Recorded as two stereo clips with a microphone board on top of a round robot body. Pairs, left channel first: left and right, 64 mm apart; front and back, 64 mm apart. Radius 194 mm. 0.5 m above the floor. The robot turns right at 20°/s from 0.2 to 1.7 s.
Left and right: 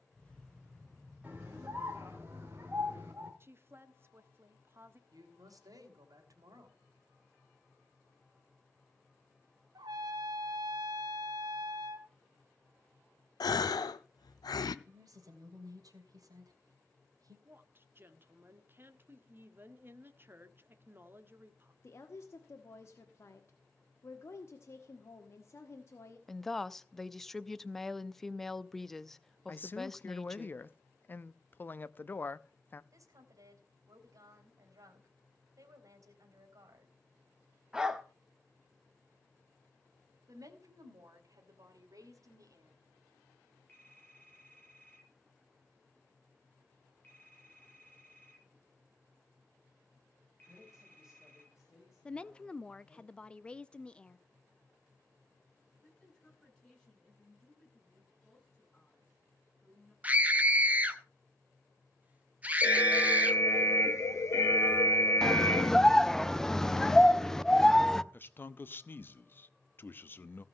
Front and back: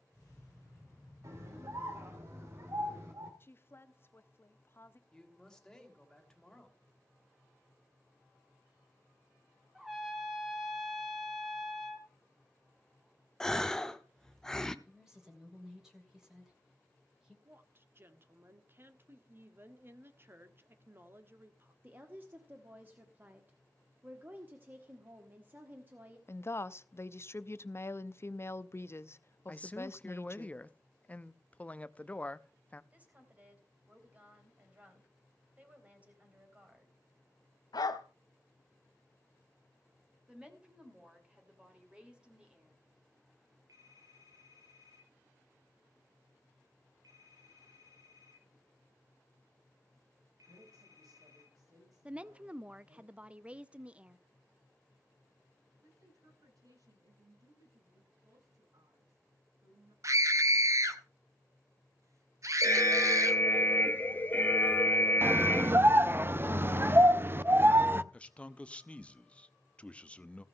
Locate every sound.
1.2 s a scream: 155° right, 2 m; by 3.3 s 145° right, 2 m
3.4 s a woman speaking: 45° right, 1.5 m
5.1 s a man speaking: 80° right, 3.5 m
9.8 s a trumpet: 95° right, 1.4 m
13.4 s a gasp: 80° left, 0.6 m
14.8 s a woman speaking: 100° right, 3 m
17.4 s a woman speaking: 135° right, 1.7 m
21.8 s a woman speaking: 125° left, 1.8 m
26.3 s a woman speaking: 10° left, 0.9 m
29.5 s a man speaking: 55° left, 0.8 m
32.9 s a woman speaking: 115° right, 3.5 m
37.7 s a dog barking: 5° right, 0.8 m
40.3 s a woman speaking: 105° right, 3 m
43.7 s a phone ringing: 155° left, 9.5 m
50.5 s a woman speaking: 170° right, 5 m
52.0 s a woman speaking: 140° left, 0.8 m
55.8 s a woman speaking: 170° left, 10 m
60.0 s a scream: 155° right, 2 m
62.6 s an alarm: 55° left, 1.4 m
65.2 s a scream: 170° left, 0.8 m
68.1 s a man speaking: 60° left, 1.1 m